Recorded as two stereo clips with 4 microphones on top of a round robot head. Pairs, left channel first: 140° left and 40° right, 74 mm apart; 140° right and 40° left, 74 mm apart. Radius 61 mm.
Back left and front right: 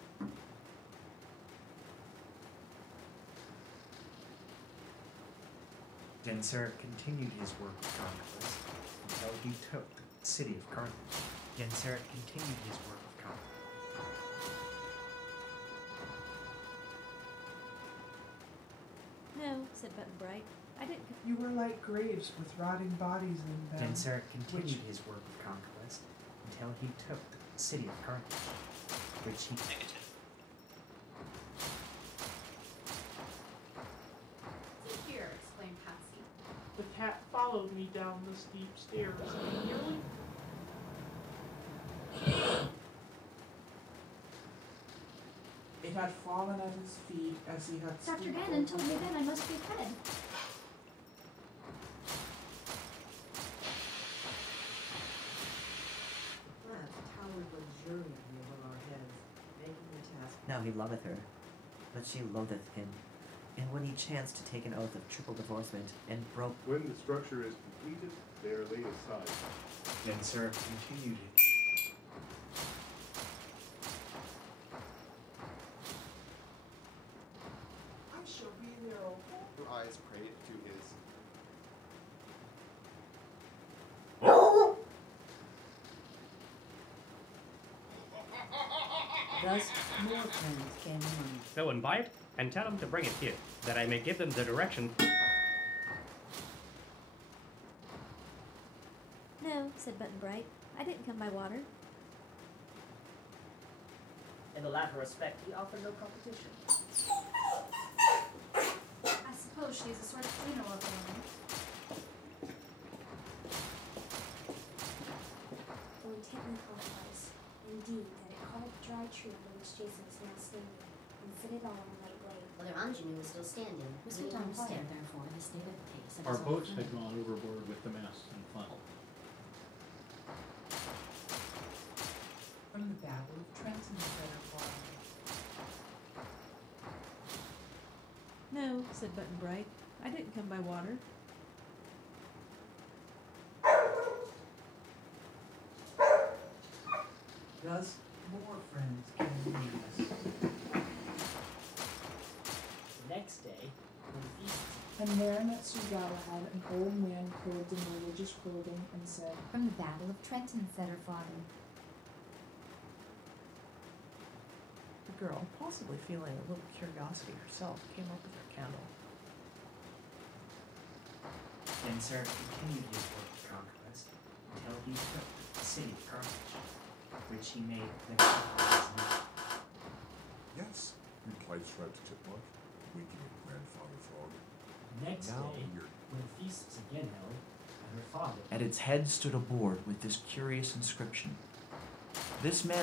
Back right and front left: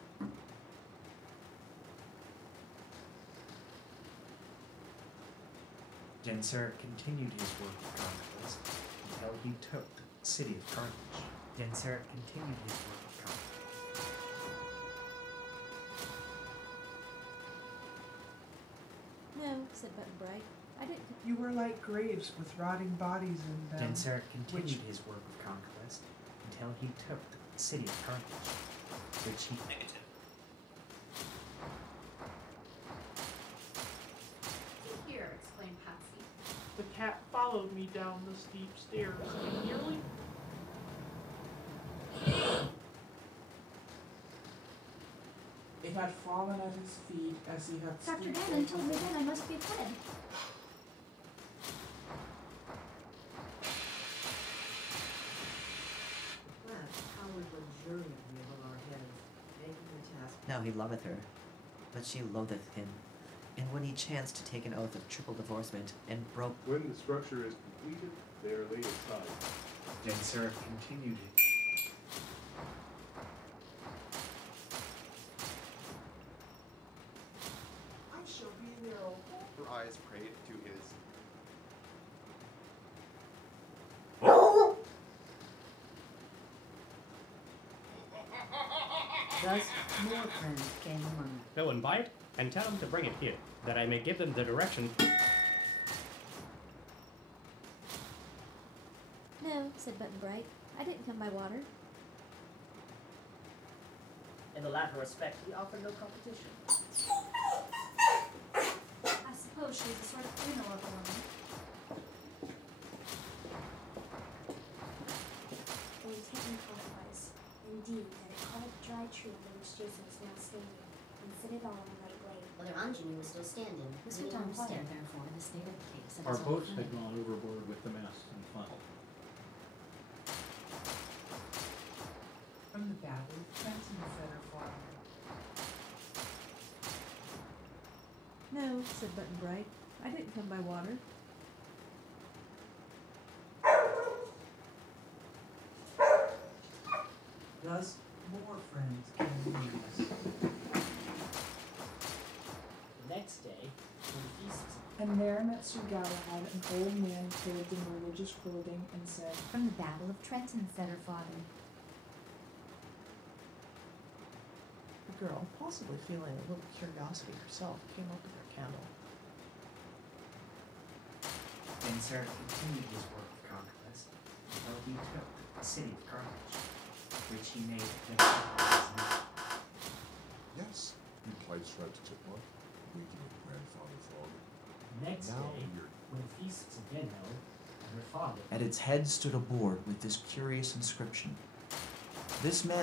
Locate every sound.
0.2 s knocking: 5° left, 1.1 m
6.2 s a man speaking: 165° right, 0.8 m
11.6 s a man speaking: 35° left, 0.7 m
13.4 s a violin: 15° left, 1.3 m
19.4 s a woman speaking: 70° left, 0.6 m
21.2 s a woman speaking: 130° left, 1.0 m
23.8 s a man speaking: straight ahead, 0.8 m
29.7 s a man speaking: 115° right, 0.8 m
34.8 s a woman speaking: 10° left, 3 m
36.8 s a woman speaking: 155° left, 1.3 m
39.0 s breathing: 175° right, 1.8 m
45.8 s a woman speaking: 20° left, 1.1 m
48.0 s a woman speaking: 160° left, 2 m
50.3 s breathing: 60° left, 1.1 m
53.6 s a hiss: 15° right, 1.7 m
56.5 s a woman speaking: 165° left, 2.5 m
60.5 s a man speaking: 60° right, 0.7 m
66.7 s a man speaking: 160° right, 1.5 m
70.0 s a man speaking: 5° right, 1.8 m
71.4 s a chime: 95° left, 0.9 m
78.1 s a woman speaking: 10° right, 2.5 m
79.6 s a man speaking: 140° left, 0.8 m
84.2 s a dog barking: 20° right, 1.9 m
87.9 s laughter: 25° right, 1.4 m
89.4 s a woman speaking: 145° left, 0.7 m
91.6 s a man speaking: 145° right, 0.5 m
95.0 s a guitar: 170° right, 2.5 m
99.4 s a woman speaking: 80° left, 0.5 m
104.5 s a man speaking: 175° right, 1.8 m
106.7 s a dog barking: 135° left, 1.0 m
109.2 s a woman speaking: 5° left, 2.5 m
111.9 s footsteps: 55° left, 1.1 m; by 115.7 s 20° left, 2.5 m
116.0 s a woman speaking: 15° right, 2.5 m
122.6 s a woman speaking: 5° left, 2.5 m
124.0 s a woman speaking: 175° left, 1.4 m
126.2 s a man speaking: 120° right, 0.9 m
132.7 s a woman speaking: 175° left, 2.5 m
138.5 s a woman speaking: 60° left, 0.5 m
143.6 s a dog barking: 10° right, 0.6 m
147.6 s a woman speaking: 20° left, 3 m
149.2 s running footsteps: 95° right, 1.4 m; by 151.3 s 150° left, 1.1 m
153.0 s a man speaking: 150° right, 2 m
155.0 s a woman speaking: 25° right, 1.2 m
159.5 s a woman speaking: 10° right, 0.7 m
165.1 s a woman speaking: 20° left, 0.7 m
171.8 s a man speaking: 25° right, 2.5 m
178.2 s a clap: 130° left, 0.7 m
180.5 s a man speaking: 15° left, 0.6 m
184.9 s a man speaking: 15° right, 3 m
188.5 s a man speaking: 155° right, 0.6 m